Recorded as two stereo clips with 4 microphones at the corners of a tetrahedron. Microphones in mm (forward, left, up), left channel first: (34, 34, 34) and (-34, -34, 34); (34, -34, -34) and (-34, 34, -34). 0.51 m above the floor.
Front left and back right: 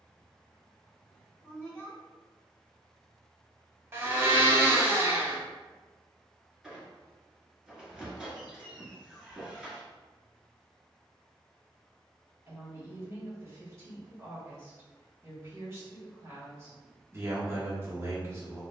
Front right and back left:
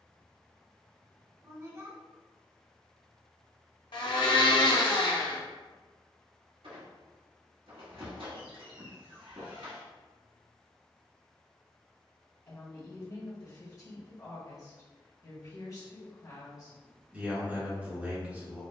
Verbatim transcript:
And on the evening of the fifteenth of August, there pierced through the clouds The outline of the lake is a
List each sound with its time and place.
1.4 s a woman speaking: 100° left, 1.1 m
3.9 s a blender: 70° right, 0.7 m
6.6 s a squeak: 145° left, 1.3 m
12.5 s a woman speaking: 80° right, 1.4 m
17.1 s a man speaking: 165° right, 1.0 m